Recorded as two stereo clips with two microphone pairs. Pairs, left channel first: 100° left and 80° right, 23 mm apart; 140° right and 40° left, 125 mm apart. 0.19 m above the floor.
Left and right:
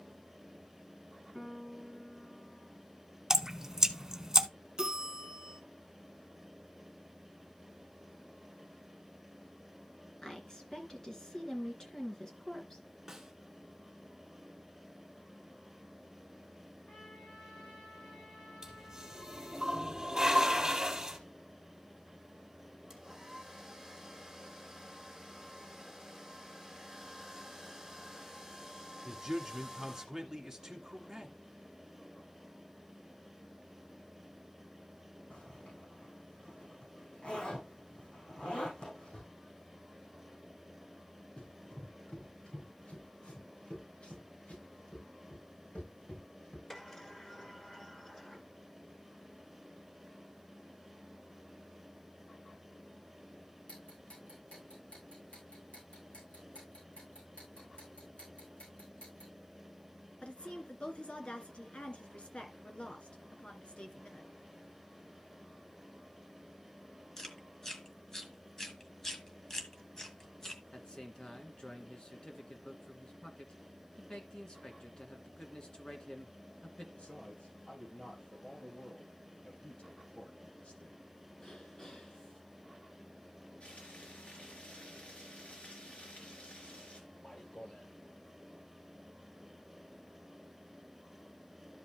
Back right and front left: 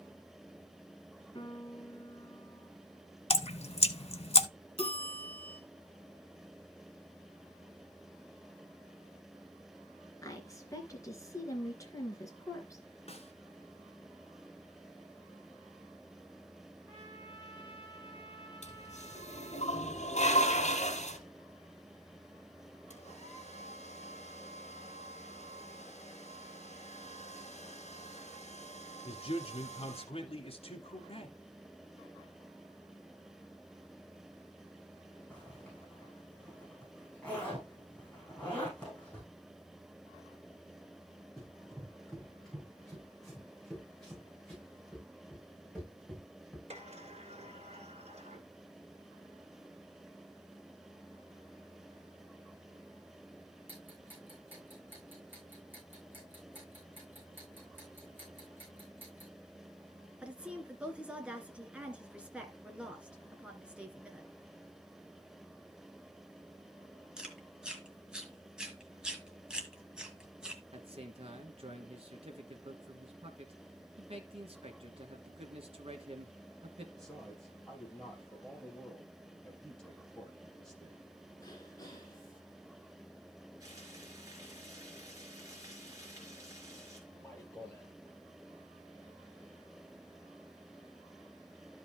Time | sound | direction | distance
1.4 | a piano | 170° left | 3 m
3.3 | dripping | 140° right | 0.6 m
4.8 | a bell | 125° right | 2 m
10.2 | a woman speaking | 160° left | 3 m
13.1 | a snare drum | 145° right | 2 m
16.9 | a trumpet | 110° left | 6.5 m
18.6 | a toilet flushing | 145° right | 3 m
22.9 | a hair dryer | 160° right | 3 m
29.1 | a man speaking | 150° right | 1.9 m
35.3 | a zipper | 140° left | 6.5 m
41.4 | running footsteps | 135° left | 5 m
46.7 | a sliding door | 35° left | 2.0 m
53.7 | ticking | 115° left | 7 m
60.2 | a woman speaking | 120° left | 2 m
67.2 | chewing | 110° left | 1.6 m
70.7 | a man speaking | 60° left | 1.9 m
77.0 | a man speaking | 135° left | 5.5 m
81.4 | throat clearing | 155° left | 4 m
83.6 | frying | 95° left | 3.5 m
87.1 | a man speaking | 145° left | 5 m